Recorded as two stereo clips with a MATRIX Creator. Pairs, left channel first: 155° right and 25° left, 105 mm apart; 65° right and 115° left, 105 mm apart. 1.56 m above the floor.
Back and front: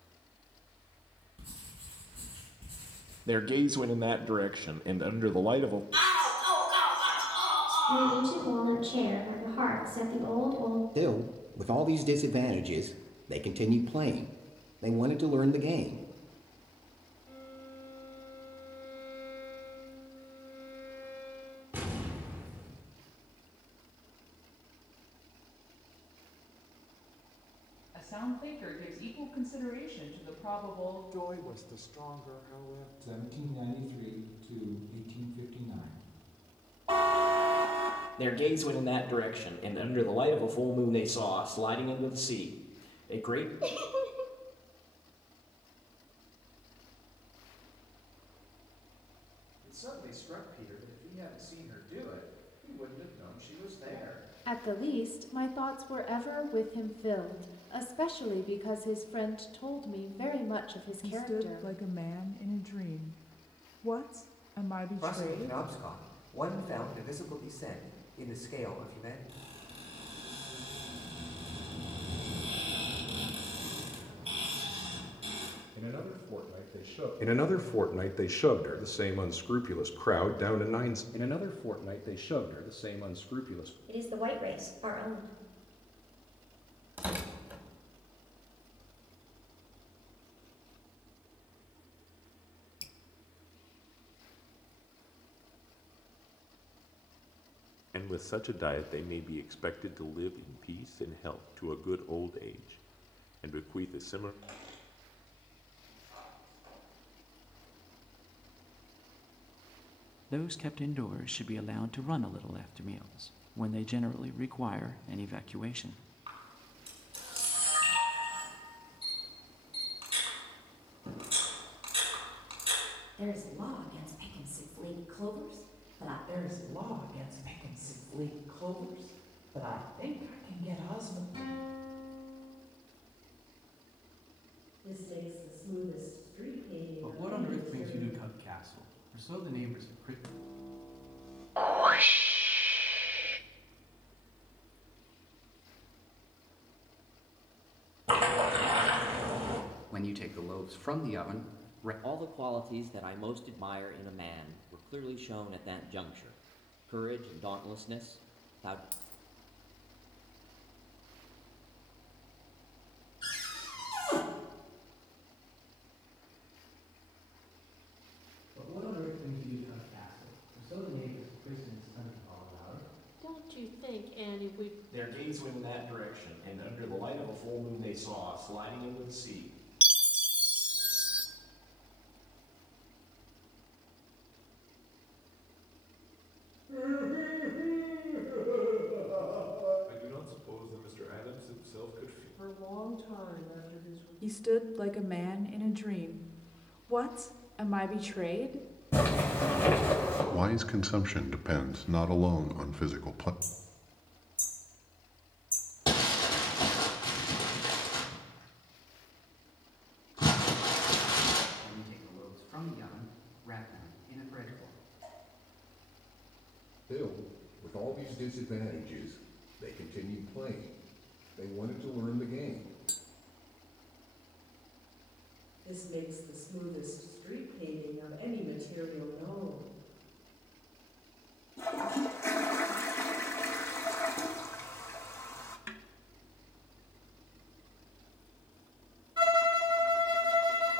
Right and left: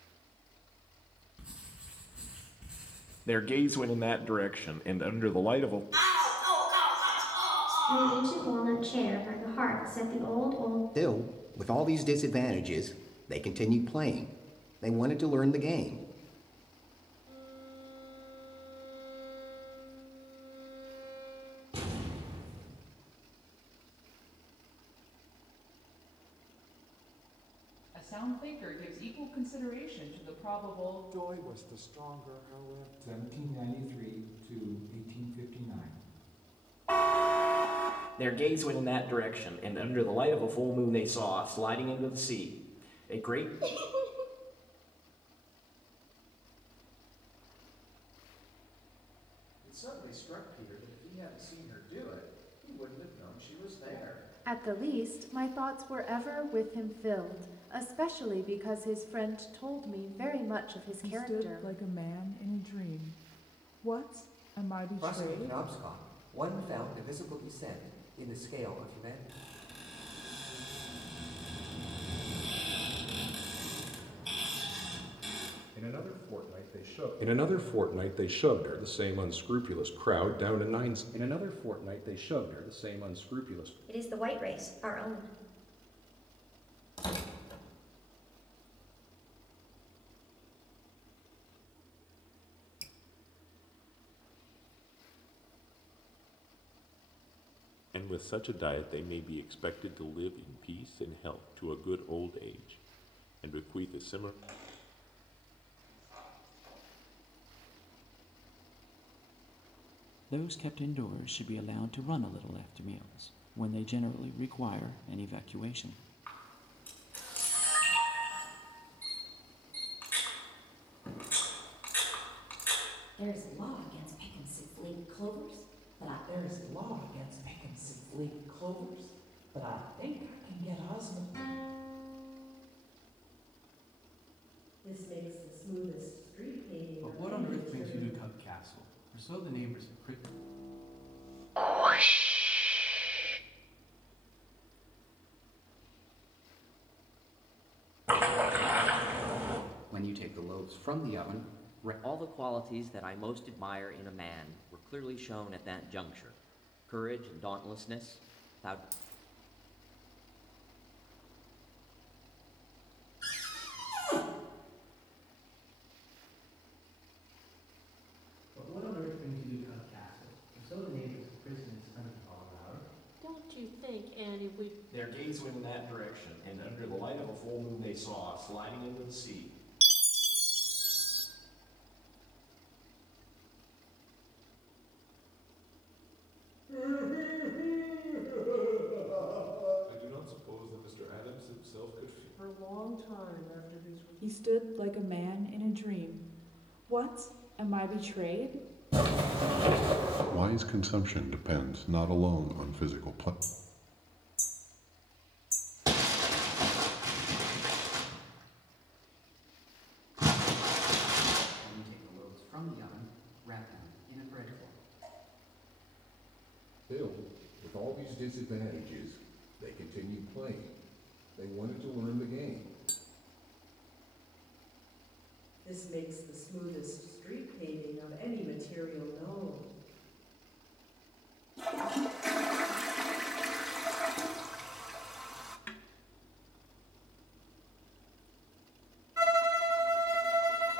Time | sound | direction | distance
1.4 | writing | 30° left | 5.5 m
3.3 | a man speaking | straight ahead | 0.6 m
5.9 | a shout | 60° left | 7.5 m
7.9 | a woman speaking | 15° left | 5.5 m
10.9 | a man speaking | 15° left | 0.7 m
17.3 | a violin | 135° left | 7 m
21.7 | an explosion | 90° left | 2.5 m
27.9 | a woman speaking | 110° right | 2.5 m
31.1 | a woman speaking | 150° left | 1.6 m
33.0 | a man speaking | 50° left | 4.5 m
36.9 | a buzzer | 5° left | 1.4 m
38.2 | a man speaking | 140° right | 1.7 m
43.6 | a giggle | 95° left | 1.3 m
49.6 | a man speaking | 30° right | 8 m
54.5 | a woman speaking | straight behind | 1.3 m
61.0 | a woman speaking | 105° right | 0.7 m
65.0 | a man speaking | 150° left | 3 m
69.3 | a squeak | 25° left | 5 m
75.8 | a man speaking | 55° left | 1.8 m
77.2 | a man speaking | 145° left | 1.0 m
81.1 | a man speaking | 155° left | 0.7 m
83.9 | a woman speaking | 20° left | 2.5 m
87.0 | tearing paper | 45° right | 2.5 m
92.8 | dripping | 175° right | 0.6 m
97.9 | a man speaking | 100° right | 0.6 m
104.4 | a squeak | 60° left | 4 m
110.3 | a man speaking | 75° right | 0.5 m
116.3 | a camera shutter | 5° left | 6.5 m
123.2 | a woman speaking | 40° right | 6 m
126.3 | a woman speaking | 75° left | 2.5 m
131.3 | a guitar | 10° right | 7.5 m
134.8 | a woman speaking | 5° left | 7 m
137.0 | a man speaking | 25° right | 2.5 m
140.2 | a microwave | 75° right | 2 m
141.6 | a whoosh | 55° left | 0.6 m
148.1 | a splash | 45° left | 2.5 m
149.9 | a man speaking | 115° left | 1.4 m
152.0 | a man speaking | 15° left | 0.5 m
158.9 | a dropped coin | 140° left | 0.9 m
163.2 | a cupboard door | 120° right | 4 m
168.6 | a man speaking | straight ahead | 7.5 m
173.2 | a woman speaking | 160° left | 1.7 m
174.9 | a man speaking | 25° right | 4.5 m
179.8 | a chime | 100° left | 0.7 m
186.7 | laughter | 15° right | 7 m
189.9 | a man speaking | 90° left | 5.5 m
192.4 | a woman speaking | 120° right | 3 m
194.2 | a woman speaking | 110° left | 1.2 m
198.9 | a zipper | 135° left | 3 m
200.3 | a man speaking | 105° left | 0.8 m
203.4 | hammering | 50° right | 2.5 m
205.9 | crumpling | 165° left | 2 m
211.6 | a man speaking | 150° left | 5 m
215.0 | dripping | 60° left | 7.5 m
216.9 | a man speaking | 135° left | 1.9 m
222.9 | tapping | 25° right | 0.7 m
225.7 | a woman speaking | 5° right | 7.5 m
231.6 | a toilet flushing | 160° right | 0.9 m
235.7 | a snare drum | 20° right | 0.8 m
239.2 | a violin | 60° left | 1.9 m